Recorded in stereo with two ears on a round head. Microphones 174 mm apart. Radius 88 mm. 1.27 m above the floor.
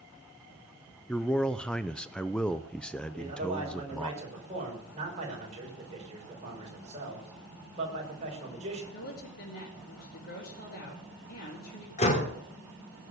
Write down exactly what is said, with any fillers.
Your Royal Highness, I will, he said in They tones otherwise were of the right to mock. perform, not by the hunters, the fishers, the farmers themselves, but by professional magicians. Philip took the net which the grows held out, and through the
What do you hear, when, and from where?
1.1 s a man speaking: 5° left (ahead or behind), 0.6 m
3.1 s a man speaking: 30° right (ahead or behind), 5.5 m
8.9 s a woman speaking: 60° left (ahead or behind), 4 m
12.0 s a door slam: 35° left (ahead or behind), 2.5 m